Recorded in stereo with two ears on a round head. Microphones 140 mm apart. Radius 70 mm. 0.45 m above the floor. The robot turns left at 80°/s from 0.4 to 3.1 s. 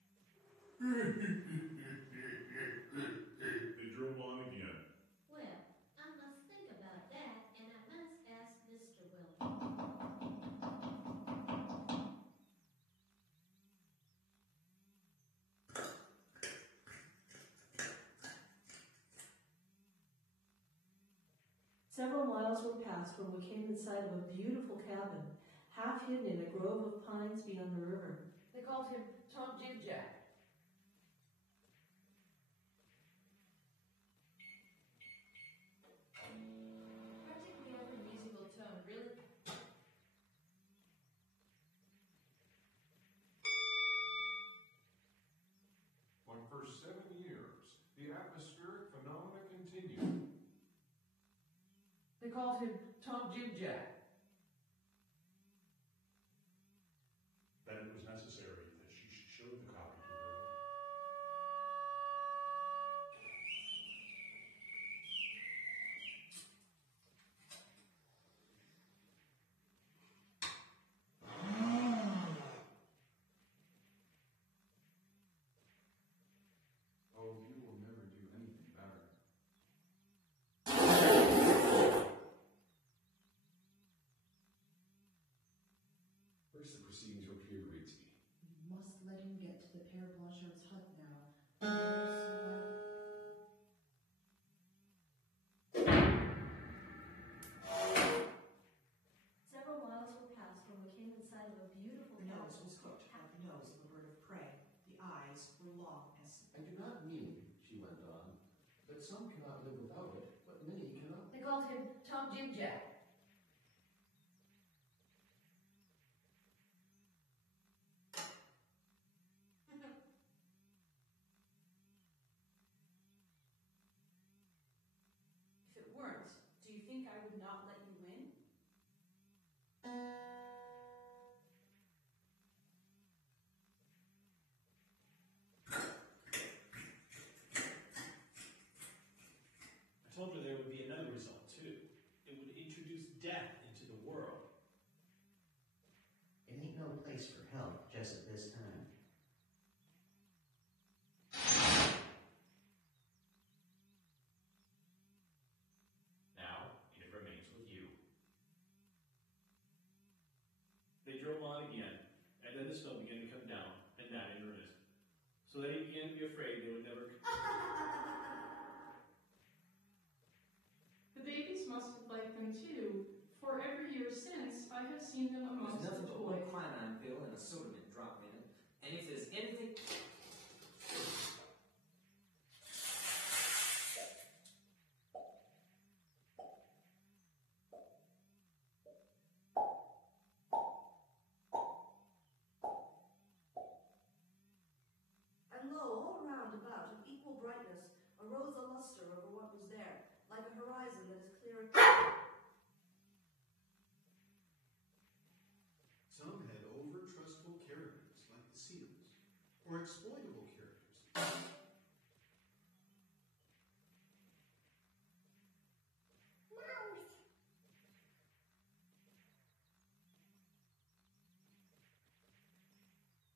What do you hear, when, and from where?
0.8 s laughter: 60° right, 1.2 m; by 3.6 s 115° left, 1.2 m
3.8 s a man speaking: 20° right (ahead or behind), 1.0 m
5.3 s a woman speaking: 30° right (ahead or behind), 1.2 m
9.4 s tapping: 25° left (ahead or behind), 1.3 m
15.7 s chewing: 15° right (ahead or behind), 0.6 m
21.9 s a woman speaking: 20° right (ahead or behind), 0.8 m
28.5 s a woman speaking: 20° left (ahead or behind), 1.1 m
34.4 s a microwave: 20° left (ahead or behind), 1.9 m
37.2 s a woman speaking: 5° left (ahead or behind), 0.7 m
39.2 s a microwave: 60° left (ahead or behind), 1.0 m
43.5 s a bell: 60° left (ahead or behind), 0.5 m
46.2 s a man speaking: 5° left (ahead or behind), 1.5 m
50.0 s a whoosh: 5° right (ahead or behind), 0.6 m
52.2 s a woman speaking: 10° right (ahead or behind), 0.7 m
57.6 s a man speaking: 30° right (ahead or behind), 1.2 m
60.0 s a flute: 10° left (ahead or behind), 0.5 m
63.1 s a bird: 25° right (ahead or behind), 0.6 m
66.3 s tape being pulled: 60° left (ahead or behind), 1.2 m
71.2 s a blender: 65° left (ahead or behind), 1.3 m
77.1 s a man speaking: 25° left (ahead or behind), 1.3 m
80.7 s a zipper: 25° right (ahead or behind), 0.5 m
86.5 s a man speaking: 40° left (ahead or behind), 1.0 m
88.4 s a woman speaking: 35° right (ahead or behind), 1.7 m
91.6 s a guitar: 30° right (ahead or behind), 0.9 m
95.7 s breaking glass: 60° left (ahead or behind), 0.8 m
97.4 s a ringtone: 35° right (ahead or behind), 0.5 m
99.5 s a woman speaking: 15° left (ahead or behind), 2.0 m
102.2 s a man speaking: 10° right (ahead or behind), 1.5 m
106.5 s a man speaking: 25° left (ahead or behind), 1.6 m
111.3 s a woman speaking: 50° left (ahead or behind), 1.6 m
118.1 s a sliding door: 20° right (ahead or behind), 0.5 m
119.7 s a giggle: centre (ahead or behind), 0.9 m
125.7 s a woman speaking: 30° right (ahead or behind), 1.1 m
129.8 s a guitar: 25° right (ahead or behind), 0.7 m
135.7 s chewing: 50° left (ahead or behind), 2.0 m
140.0 s a man speaking: 40° right (ahead or behind), 1.0 m
146.5 s a man speaking: 15° right (ahead or behind), 1.2 m
151.3 s dripping: 60° left (ahead or behind), 0.6 m
156.3 s a man speaking: centre (ahead or behind), 1.4 m
161.1 s a man speaking: 20° left (ahead or behind), 0.7 m
167.2 s laughter: 25° left (ahead or behind), 1.0 m
171.2 s a woman speaking: centre (ahead or behind), 1.4 m
175.6 s a man speaking: 15° right (ahead or behind), 0.8 m
179.8 s tearing paper: 55° right (ahead or behind), 0.7 m
181.4 s crumpling: 35° left (ahead or behind), 1.8 m
184.0 s a pop: centre (ahead or behind), 0.8 m
189.6 s a pop: 15° right (ahead or behind), 0.7 m
195.5 s a woman speaking: 15° left (ahead or behind), 0.8 m
201.7 s a dog barking: 35° left (ahead or behind), 1.9 m
206.1 s a man speaking: 50° left (ahead or behind), 1.6 m
211.2 s a snare drum: 25° left (ahead or behind), 1.7 m
216.5 s a child speaking: 20° right (ahead or behind), 0.7 m